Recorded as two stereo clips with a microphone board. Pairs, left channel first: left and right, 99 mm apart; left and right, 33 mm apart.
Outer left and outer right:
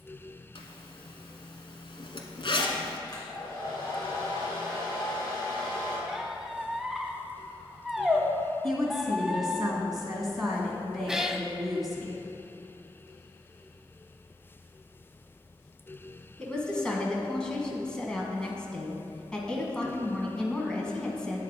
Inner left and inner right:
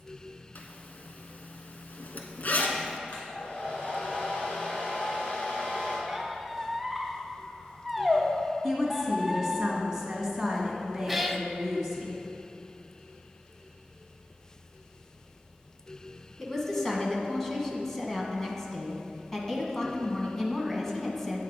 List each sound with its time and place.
0.6 s a zipper: 60° left (ahead or behind), 0.9 m
3.1 s a hair dryer: 45° left (ahead or behind), 2.5 m
6.1 s a squeak: 5° right (ahead or behind), 0.9 m
8.6 s a woman speaking: centre (ahead or behind), 2.0 m
11.1 s a cat meowing: 5° right (ahead or behind), 0.5 m
16.4 s a woman speaking: 10° left (ahead or behind), 1.4 m